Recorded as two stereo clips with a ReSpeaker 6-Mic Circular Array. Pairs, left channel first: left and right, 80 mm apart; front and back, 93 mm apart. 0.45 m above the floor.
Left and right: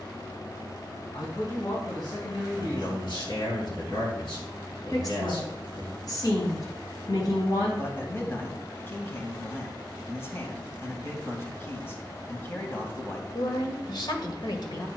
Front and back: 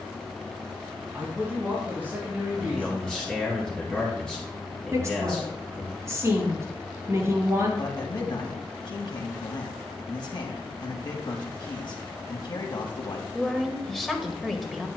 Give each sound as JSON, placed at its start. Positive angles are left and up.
{"t": 1.1, "sound": "a man speaking", "azimuth_deg": 110, "distance_m": 3.5}
{"t": 2.5, "sound": "a man speaking", "azimuth_deg": 80, "distance_m": 4.0}
{"t": 4.9, "sound": "a woman speaking", "azimuth_deg": 120, "distance_m": 3.5}
{"t": 7.8, "sound": "a man speaking", "azimuth_deg": 30, "distance_m": 2.0}
{"t": 13.3, "sound": "a woman speaking", "azimuth_deg": 85, "distance_m": 1.6}